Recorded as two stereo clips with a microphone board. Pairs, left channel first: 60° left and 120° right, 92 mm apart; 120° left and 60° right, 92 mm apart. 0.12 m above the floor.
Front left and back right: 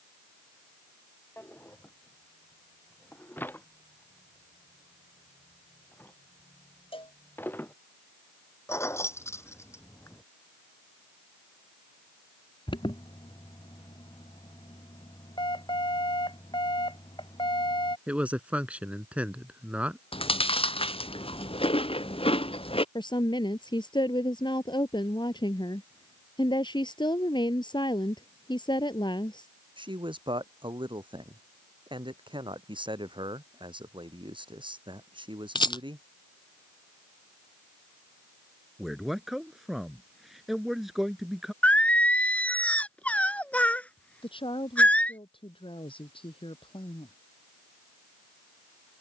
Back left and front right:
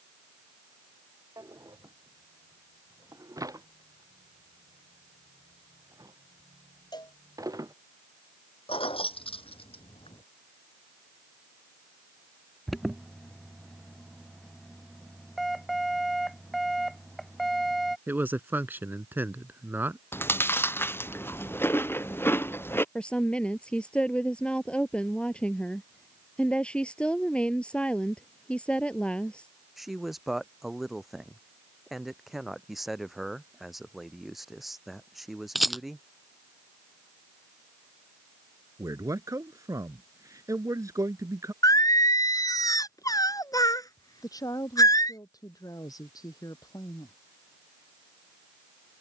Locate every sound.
1.4 s a drawer: 10° right
6.9 s a cowbell: 75° left
8.7 s keys jangling: 120° left
12.7 s an alarm: 30° left
18.1 s a man speaking: 70° right
20.1 s chewing: 55° left
22.9 s a woman speaking: 45° left
29.8 s a man speaking: 150° right
35.5 s a rattle: 30° left
38.8 s a man speaking: 35° right
41.6 s singing: 125° left
44.2 s a woman speaking: 70° left